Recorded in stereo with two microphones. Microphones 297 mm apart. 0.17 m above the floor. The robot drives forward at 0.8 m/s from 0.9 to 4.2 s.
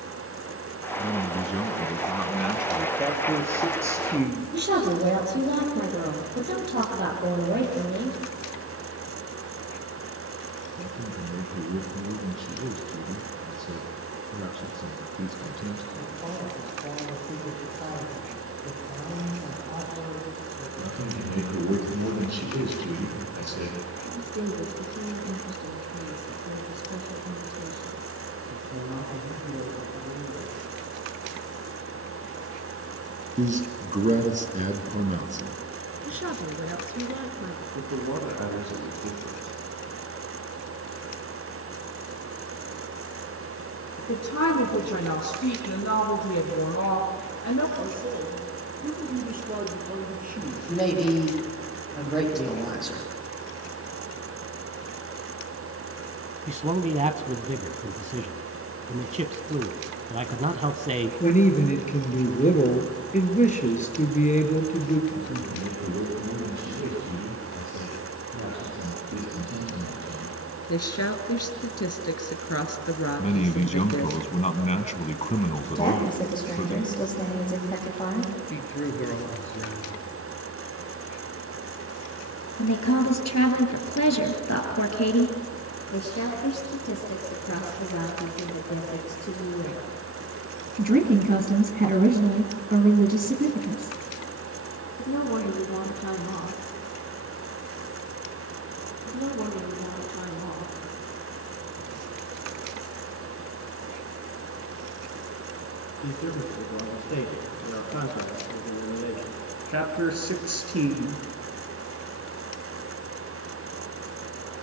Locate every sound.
1.0 s a man speaking: centre (ahead or behind), 2.5 m; by 2.9 s 5° right (ahead or behind), 1.5 m
3.0 s a man speaking: 5° right (ahead or behind), 4 m; by 4.4 s 10° right (ahead or behind), 3 m
4.5 s a woman speaking: 35° right (ahead or behind), 5.5 m
10.8 s a man speaking: 45° right (ahead or behind), 2.5 m
15.9 s a man speaking: 20° right (ahead or behind), 7 m
20.8 s a man speaking: 60° right (ahead or behind), 7 m
24.1 s a woman speaking: 60° right (ahead or behind), 3 m
28.5 s a man speaking: 65° right (ahead or behind), 8 m
33.4 s a man speaking: 25° right (ahead or behind), 2 m
36.0 s a woman speaking: 50° right (ahead or behind), 2 m
37.8 s a man speaking: 70° right (ahead or behind), 4 m
44.0 s a woman speaking: 60° left (ahead or behind), 3 m
47.8 s a man speaking: 30° right (ahead or behind), 4.5 m
50.7 s a man speaking: centre (ahead or behind), 8 m
56.5 s a man speaking: 25° right (ahead or behind), 1.1 m
61.2 s a man speaking: 25° left (ahead or behind), 3 m
65.1 s a man speaking: 70° right (ahead or behind), 7 m
70.7 s a woman speaking: 55° left (ahead or behind), 2.5 m
73.2 s a man speaking: 25° left (ahead or behind), 1.5 m
75.8 s a woman speaking: 15° left (ahead or behind), 9 m
78.5 s a man speaking: 40° left (ahead or behind), 3 m
82.6 s a woman speaking: 60° left (ahead or behind), 3.5 m
85.9 s a woman speaking: 55° left (ahead or behind), 3.5 m
90.8 s a woman speaking: 30° right (ahead or behind), 1.6 m
95.0 s a woman speaking: 70° left (ahead or behind), 3.5 m
99.1 s a woman speaking: 70° right (ahead or behind), 4 m
106.0 s a man speaking: 70° left (ahead or behind), 3.5 m
109.7 s a man speaking: 55° right (ahead or behind), 3 m